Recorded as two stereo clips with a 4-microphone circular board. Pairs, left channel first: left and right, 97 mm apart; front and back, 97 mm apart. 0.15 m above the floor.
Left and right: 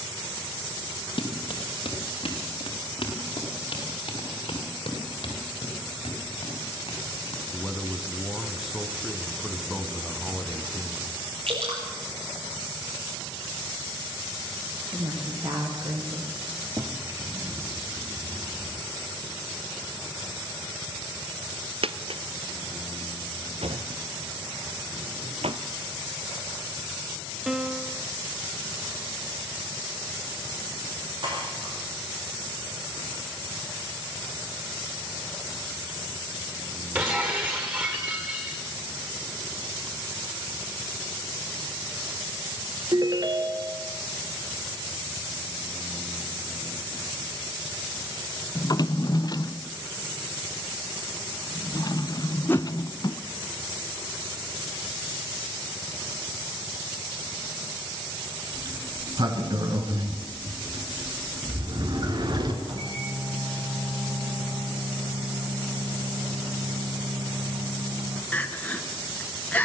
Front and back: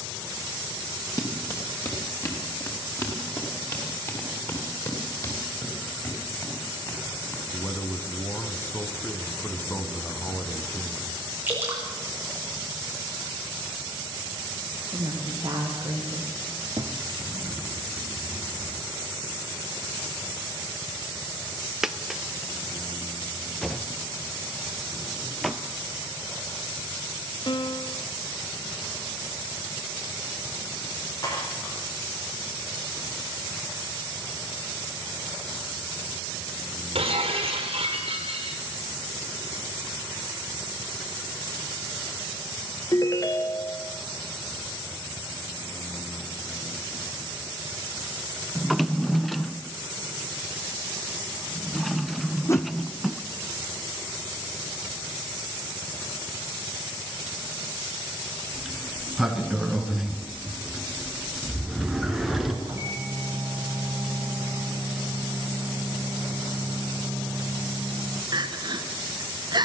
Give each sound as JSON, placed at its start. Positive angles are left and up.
{"t": 1.2, "sound": "running footsteps", "azimuth_deg": 55, "distance_m": 5.0}
{"t": 7.5, "sound": "a man speaking", "azimuth_deg": -15, "distance_m": 1.6}
{"t": 11.5, "sound": "dripping", "azimuth_deg": -110, "distance_m": 5.5}
{"t": 14.9, "sound": "a woman speaking", "azimuth_deg": -120, "distance_m": 7.5}
{"t": 16.8, "sound": "a drawer", "azimuth_deg": -145, "distance_m": 1.7}
{"t": 21.8, "sound": "a dropped coin", "azimuth_deg": -95, "distance_m": 0.8}
{"t": 23.6, "sound": "a drawer", "azimuth_deg": -90, "distance_m": 0.9}
{"t": 27.5, "sound": "a piano", "azimuth_deg": -5, "distance_m": 0.9}
{"t": 31.2, "sound": "dishes clattering", "azimuth_deg": -50, "distance_m": 6.5}
{"t": 37.0, "sound": "breaking glass", "azimuth_deg": -160, "distance_m": 3.5}
{"t": 42.9, "sound": "a ringtone", "azimuth_deg": -50, "distance_m": 1.2}
{"t": 48.5, "sound": "a drawer", "azimuth_deg": 90, "distance_m": 0.5}
{"t": 52.5, "sound": "a whoosh", "azimuth_deg": 35, "distance_m": 0.7}
{"t": 58.5, "sound": "a sliding door", "azimuth_deg": -95, "distance_m": 2.5}
{"t": 62.6, "sound": "a microwave", "azimuth_deg": -110, "distance_m": 3.5}
{"t": 68.3, "sound": "crying", "azimuth_deg": 160, "distance_m": 1.8}